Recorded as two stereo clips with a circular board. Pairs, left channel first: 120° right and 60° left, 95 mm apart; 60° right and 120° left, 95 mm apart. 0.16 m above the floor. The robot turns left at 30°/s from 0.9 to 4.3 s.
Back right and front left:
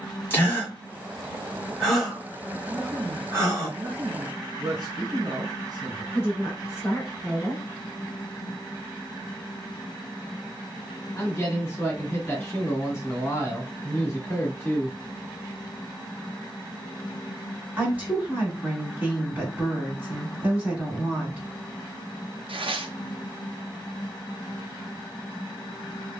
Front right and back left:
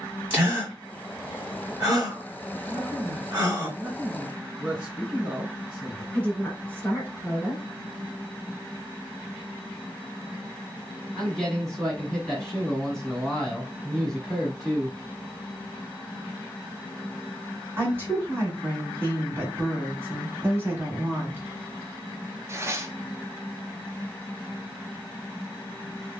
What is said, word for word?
Well, speaking of, so did not start, Cleo. I'm getting so I can hit that shingle once in a while, and use a curb, too. I'm too high for anything but birds, and those I don't want.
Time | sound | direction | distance
0.3 | a gasp | straight behind | 2 m
2.7 | a man speaking | 105° left | 2.5 m
6.1 | a woman speaking | 110° right | 1.7 m
11.2 | a man speaking | 140° right | 1.6 m
17.8 | a woman speaking | 105° left | 1.7 m
22.5 | tearing paper | 60° left | 0.5 m